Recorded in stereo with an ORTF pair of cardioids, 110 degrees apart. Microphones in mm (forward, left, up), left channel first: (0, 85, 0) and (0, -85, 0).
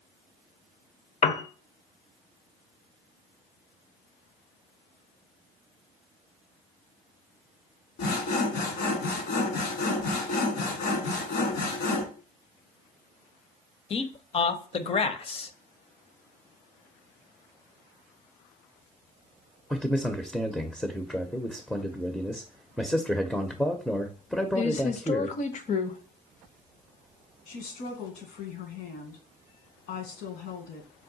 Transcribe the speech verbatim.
Keep off the grass. Quite a misunderstanding, said Hoopdriver with splendid readiness. My sister had gone to Bognor, but I brought her back here. It is historically true. She struggled to free her hand. I still held it,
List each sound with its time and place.
1.2 s a piano: 40° left, 0.6 m
8.0 s sawing: 70° left, 1.4 m
13.9 s a man speaking: 35° left, 0.7 m
19.7 s a man speaking: straight ahead, 0.5 m
24.6 s a woman speaking: 45° left, 0.7 m
27.5 s a woman speaking: 70° left, 1.4 m